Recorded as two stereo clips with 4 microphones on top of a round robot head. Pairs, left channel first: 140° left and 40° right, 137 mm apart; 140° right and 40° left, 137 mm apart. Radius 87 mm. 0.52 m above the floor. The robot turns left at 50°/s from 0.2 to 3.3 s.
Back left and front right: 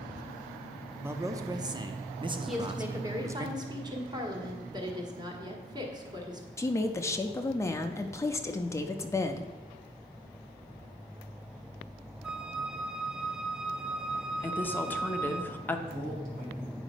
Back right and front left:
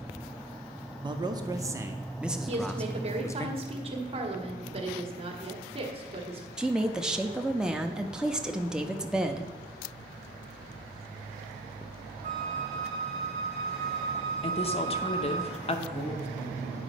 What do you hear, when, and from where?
1.0 s a man speaking: 20° left, 0.7 m; by 3.5 s 90° right, 0.7 m
2.5 s a woman speaking: 50° left, 1.6 m; by 6.5 s 10° left, 1.6 m
6.6 s a woman speaking: 115° left, 0.6 m
12.2 s a flute: 45° left, 1.1 m
14.4 s a woman speaking: 150° right, 0.8 m
15.9 s a man speaking: 65° right, 3 m